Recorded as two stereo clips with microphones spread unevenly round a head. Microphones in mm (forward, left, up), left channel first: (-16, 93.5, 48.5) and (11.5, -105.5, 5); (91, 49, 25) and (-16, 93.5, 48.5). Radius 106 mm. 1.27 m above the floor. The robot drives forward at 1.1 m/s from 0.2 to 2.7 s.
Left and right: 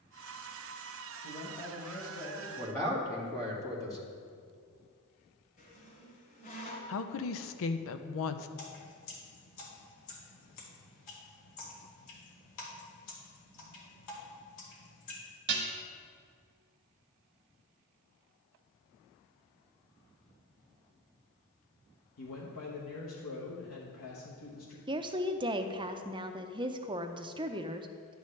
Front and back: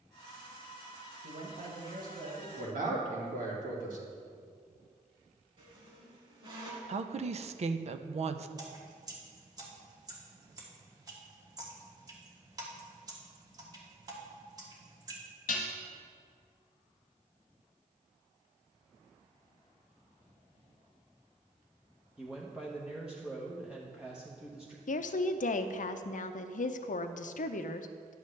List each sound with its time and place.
1.2 s a man speaking: 135° left, 1.4 m; by 2.5 s 155° left, 2.5 m
2.6 s a man speaking: 170° left, 2.0 m
5.6 s a squeak: 135° left, 2 m
6.9 s a woman speaking: 125° left, 0.6 m
8.6 s dripping: 100° left, 2 m
15.5 s dishes clattering: 40° right, 1.0 m
22.2 s a man speaking: 75° left, 1.0 m
24.9 s a woman speaking: 10° right, 0.5 m